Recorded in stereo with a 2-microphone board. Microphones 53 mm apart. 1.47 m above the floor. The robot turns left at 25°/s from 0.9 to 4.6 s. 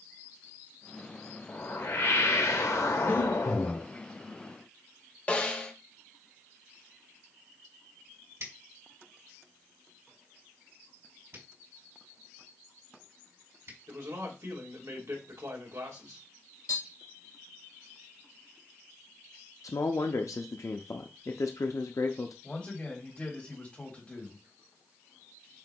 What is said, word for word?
It was an odd feeling that made Dick decline the glasses. Small wonder, says the dream thought, if this person is grateful to... Once again, he did as he was told to do.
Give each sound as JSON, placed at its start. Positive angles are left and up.
{"t": 1.5, "sound": "a whoosh", "azimuth_deg": 135, "distance_m": 0.8}
{"t": 3.0, "sound": "breathing", "side_deg": 45, "distance_m": 1.2}
{"t": 5.3, "sound": "a snare drum", "side_deg": 30, "distance_m": 0.9}
{"t": 8.4, "sound": "a finger snap", "side_deg": -70, "distance_m": 3.5}
{"t": 13.9, "sound": "a man speaking", "side_deg": -85, "distance_m": 1.8}
{"t": 16.7, "sound": "tapping", "side_deg": 75, "distance_m": 1.9}
{"t": 19.6, "sound": "a man speaking", "side_deg": 80, "distance_m": 0.5}
{"t": 22.4, "sound": "a man speaking", "side_deg": 30, "distance_m": 2.0}